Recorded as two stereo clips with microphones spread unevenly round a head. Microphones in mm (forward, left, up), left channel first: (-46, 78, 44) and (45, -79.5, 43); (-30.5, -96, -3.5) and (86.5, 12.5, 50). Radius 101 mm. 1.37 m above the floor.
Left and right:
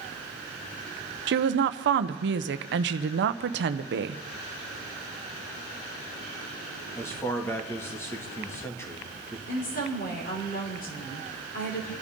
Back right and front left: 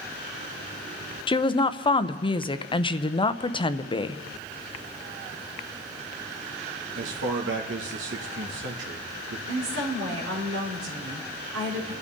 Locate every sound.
1.3 s a woman speaking: 80° right, 0.8 m
7.0 s a man speaking: 45° left, 2.5 m
9.5 s a woman speaking: 75° left, 4 m